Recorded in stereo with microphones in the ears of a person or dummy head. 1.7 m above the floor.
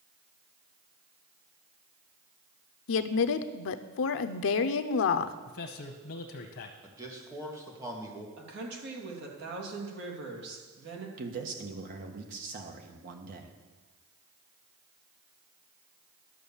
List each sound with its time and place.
2.9 s a woman speaking: 65° left (ahead or behind), 0.7 m
5.5 s a man speaking: 65° left (ahead or behind), 1.1 m
6.8 s a man speaking: 15° right (ahead or behind), 2 m
8.4 s a woman speaking: 55° right (ahead or behind), 2.5 m
11.2 s a man speaking: 45° right (ahead or behind), 1.5 m